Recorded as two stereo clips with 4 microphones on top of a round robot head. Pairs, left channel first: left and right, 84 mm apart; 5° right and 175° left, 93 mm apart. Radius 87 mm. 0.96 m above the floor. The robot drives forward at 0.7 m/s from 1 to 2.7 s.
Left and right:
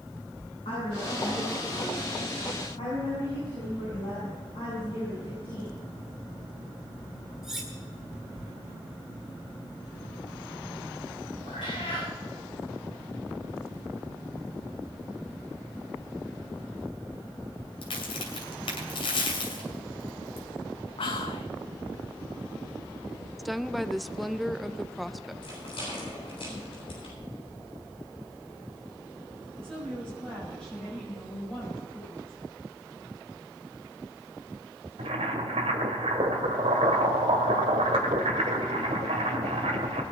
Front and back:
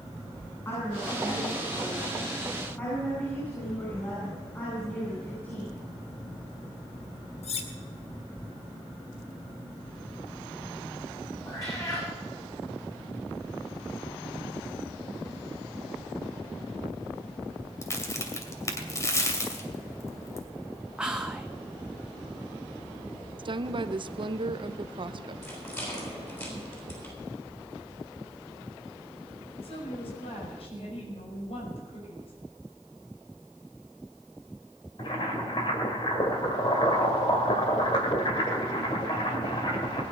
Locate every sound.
0.7 s a woman speaking: 55° left, 9 m; by 5.7 s 60° left, 8.5 m
7.4 s cutlery clinking: 5° right, 1.6 m
11.4 s a cat meowing: 50° left, 7.5 m
17.8 s a crack: 55° left, 2.5 m
21.0 s whispering: 95° left, 0.7 m
23.4 s a woman speaking: straight behind, 0.9 m
25.4 s a rattle: 60° left, 8 m
29.6 s a woman speaking: 10° left, 6 m
35.0 s boiling: 60° right, 2.0 m